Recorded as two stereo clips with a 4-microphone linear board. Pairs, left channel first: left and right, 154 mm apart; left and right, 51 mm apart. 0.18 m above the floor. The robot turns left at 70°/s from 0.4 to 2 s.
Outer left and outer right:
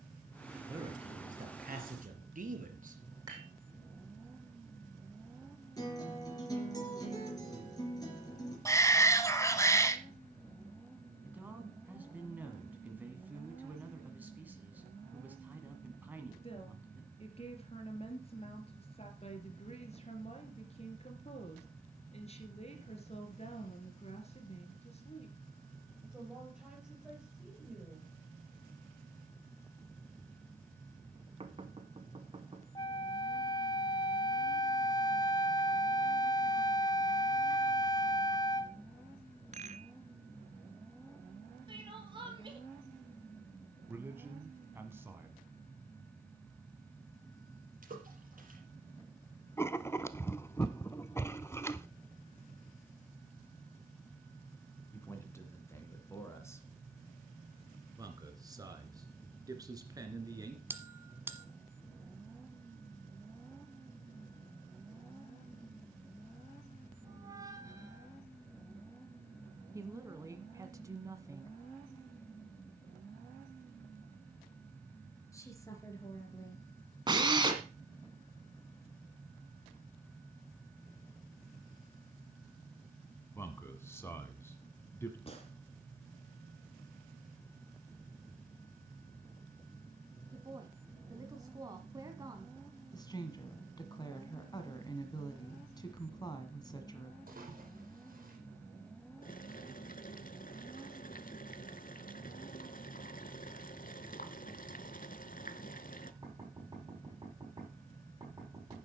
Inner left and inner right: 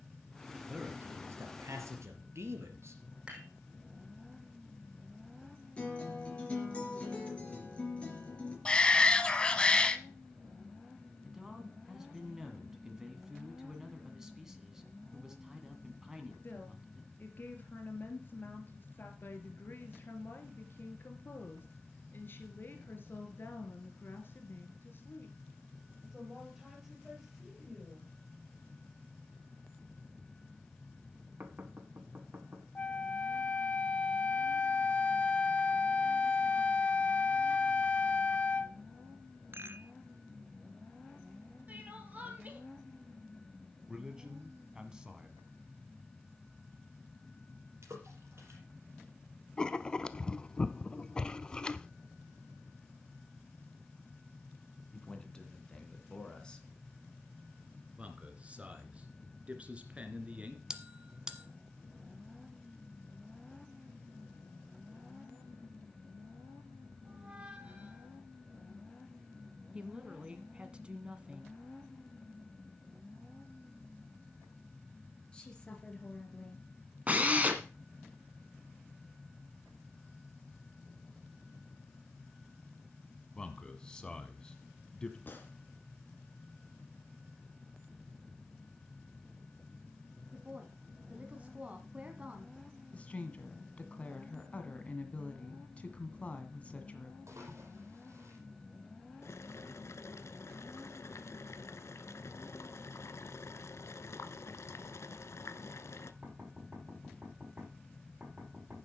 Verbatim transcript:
Here, the passage of beavers. A dog has been known to convey food to another of his species who was tied up in pining. Still, it gave her an immense amount of suffering. By degrees, her mind became composed, and she laid herself down on the grassy bank to sleep. It's a long time since I've seen you. They don't love me. Religion and science. He pointed to the thing before us. Bunko sighs, dips his pen in the ink. He literally had to do nothing. She suffered horribly. Bunko sighs, dips. The boy, the little squaw, where gone? The stranger declared her utter inability to comply with such a request.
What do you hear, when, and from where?
0.5 s a man speaking: 5° right, 3 m; by 3.0 s 110° right, 3 m
3.3 s dishes clattering: 25° right (ahead or behind), 5 m
5.8 s a guitar: 25° left (ahead or behind), 3.5 m
8.7 s a shout: 20° left (ahead or behind), 1.0 m
11.2 s a man speaking: 10° right (ahead or behind), 1.8 m
16.4 s a woman speaking: 40° left (ahead or behind), 2.5 m
19.2 s a woman speaking: 45° left (ahead or behind), 2.5 m
26.0 s a woman speaking: 5° right (ahead or behind), 4.5 m
31.4 s knocking: 40° right (ahead or behind), 1.2 m
32.8 s a flute: 25° left (ahead or behind), 0.6 m
39.5 s a rattle: 50° right (ahead or behind), 0.5 m
41.7 s crying: 30° right (ahead or behind), 2 m
43.9 s a man speaking: 15° right (ahead or behind), 1.0 m
47.8 s a splash: 65° right (ahead or behind), 4.5 m
49.6 s writing: 15° left (ahead or behind), 0.5 m
54.9 s a man speaking: 20° left (ahead or behind), 2 m
58.0 s a man speaking: 25° right (ahead or behind), 2 m
60.7 s a bell: 15° right (ahead or behind), 1.1 m
67.0 s a squeak: 20° right (ahead or behind), 1.6 m
69.7 s a woman speaking: 20° right (ahead or behind), 1.2 m
75.3 s a woman speaking: 20° left (ahead or behind), 3 m
77.1 s a drill: 30° right (ahead or behind), 1.8 m
83.3 s a man speaking: 15° left (ahead or behind), 1.1 m
85.3 s a gunshot: 40° left (ahead or behind), 2.5 m
90.3 s a woman speaking: 25° right (ahead or behind), 1.3 m
92.9 s a woman speaking: 25° left (ahead or behind), 1.7 m
97.3 s a splash: 70° right (ahead or behind), 4.5 m
99.2 s boiling: 65° left (ahead or behind), 0.7 m
106.2 s knocking: 30° right (ahead or behind), 6 m